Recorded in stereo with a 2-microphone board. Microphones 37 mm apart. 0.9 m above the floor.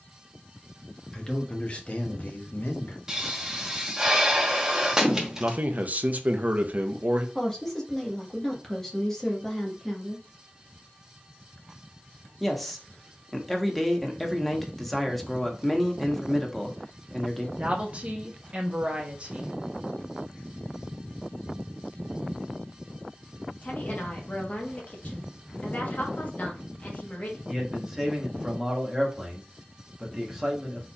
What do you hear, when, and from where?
1.1 s a man speaking: 15° left (ahead or behind), 1.4 m; by 3.0 s 60° left (ahead or behind), 1.3 m
3.1 s a pop: 15° right (ahead or behind), 1.1 m
5.4 s a man speaking: 45° right (ahead or behind), 0.7 m
7.3 s a woman speaking: 10° left (ahead or behind), 1.5 m
12.4 s a man speaking: 5° left (ahead or behind), 1.1 m
17.6 s a woman speaking: 35° right (ahead or behind), 1.4 m
23.6 s a woman speaking: 45° left (ahead or behind), 1.7 m
27.5 s a man speaking: 10° right (ahead or behind), 1.7 m